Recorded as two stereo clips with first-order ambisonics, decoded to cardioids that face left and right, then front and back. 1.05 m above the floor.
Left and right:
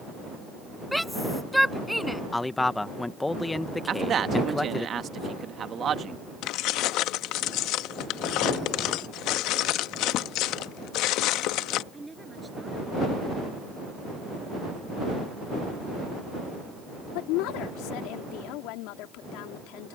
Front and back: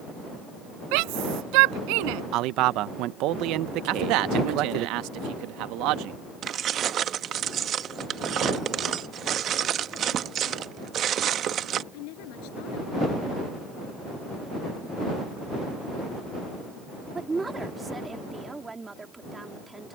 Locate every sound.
0.9 s a shout: straight behind
2.3 s a man speaking: 170° left
3.9 s a man speaking: 150° right
6.4 s keys jangling: 125° left
11.9 s a woman speaking: 5° right
17.1 s a woman speaking: 100° left